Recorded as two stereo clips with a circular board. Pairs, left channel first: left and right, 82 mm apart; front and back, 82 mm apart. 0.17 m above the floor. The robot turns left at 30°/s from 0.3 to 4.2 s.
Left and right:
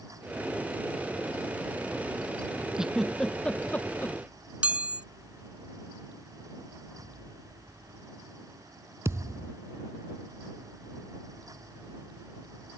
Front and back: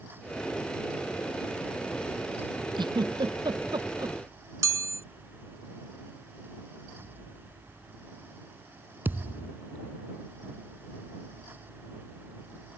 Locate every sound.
2.8 s a giggle: 170° right; by 4.2 s 145° left
4.6 s a chime: 155° right
6.9 s an explosion: 145° right
9.1 s a thud: 125° right